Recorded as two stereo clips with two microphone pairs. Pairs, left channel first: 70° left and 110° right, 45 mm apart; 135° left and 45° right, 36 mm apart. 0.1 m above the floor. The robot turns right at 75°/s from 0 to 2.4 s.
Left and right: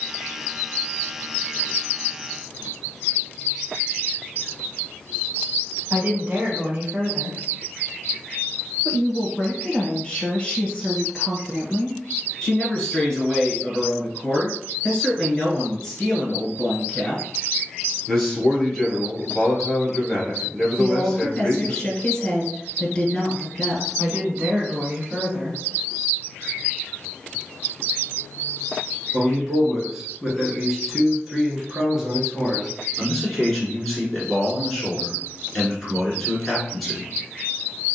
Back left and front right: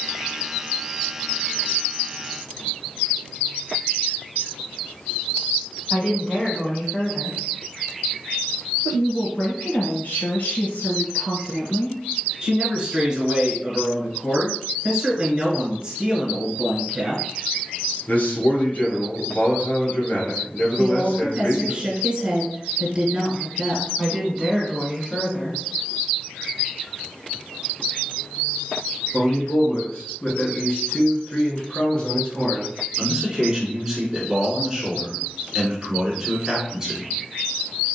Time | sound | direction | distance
5.9 | a woman speaking | 165° right | 2.0 m
8.8 | a woman speaking | 135° left | 1.9 m
12.4 | a man speaking | 5° right | 1.6 m
18.1 | a man speaking | 150° left | 1.8 m
20.8 | a woman speaking | 5° right | 1.6 m
24.0 | a woman speaking | 110° right | 1.9 m
29.1 | a man speaking | 175° left | 1.4 m
33.0 | a man speaking | 20° right | 1.4 m